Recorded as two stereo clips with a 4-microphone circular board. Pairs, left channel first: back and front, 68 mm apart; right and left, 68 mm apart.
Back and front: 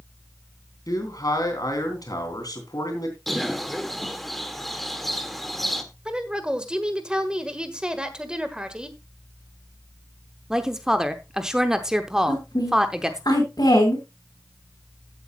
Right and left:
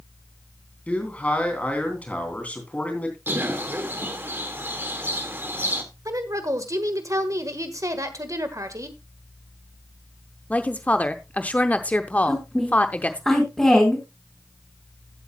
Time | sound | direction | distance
0.9 | a man speaking | 160° right | 3 m
3.3 | a bird | 95° left | 1.5 m
6.0 | a woman speaking | 75° left | 1.5 m
10.5 | a woman speaking | 65° right | 0.8 m
12.3 | a woman speaking | 170° right | 3.5 m